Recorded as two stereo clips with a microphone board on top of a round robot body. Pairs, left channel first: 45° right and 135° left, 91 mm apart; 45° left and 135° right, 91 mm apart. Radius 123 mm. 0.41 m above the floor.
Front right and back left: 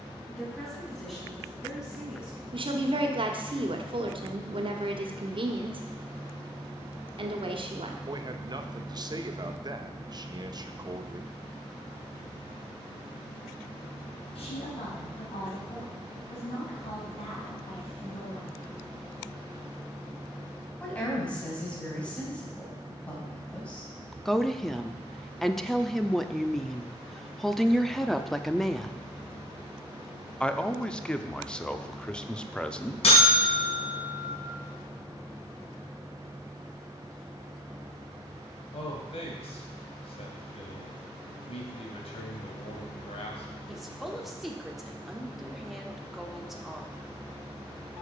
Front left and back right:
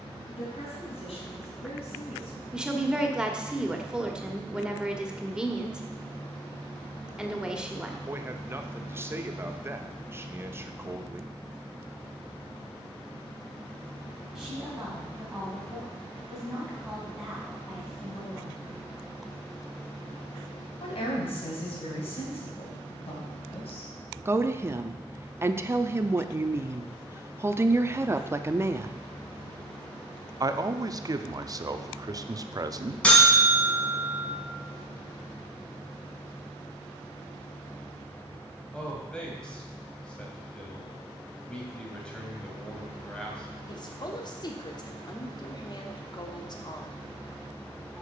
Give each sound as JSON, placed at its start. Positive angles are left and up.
{"t": 0.3, "sound": "a woman speaking", "azimuth_deg": 40, "distance_m": 5.0}
{"t": 2.5, "sound": "a woman speaking", "azimuth_deg": 145, "distance_m": 1.6}
{"t": 8.1, "sound": "a man speaking", "azimuth_deg": 165, "distance_m": 1.2}
{"t": 14.3, "sound": "a woman speaking", "azimuth_deg": -50, "distance_m": 5.0}
{"t": 20.8, "sound": "a woman speaking", "azimuth_deg": 35, "distance_m": 3.5}
{"t": 24.2, "sound": "a woman speaking", "azimuth_deg": -130, "distance_m": 0.7}
{"t": 30.4, "sound": "a man speaking", "azimuth_deg": -120, "distance_m": 0.9}
{"t": 33.0, "sound": "a buzzer", "azimuth_deg": -35, "distance_m": 4.5}
{"t": 38.7, "sound": "a man speaking", "azimuth_deg": -35, "distance_m": 3.0}
{"t": 43.7, "sound": "a woman speaking", "azimuth_deg": 50, "distance_m": 1.5}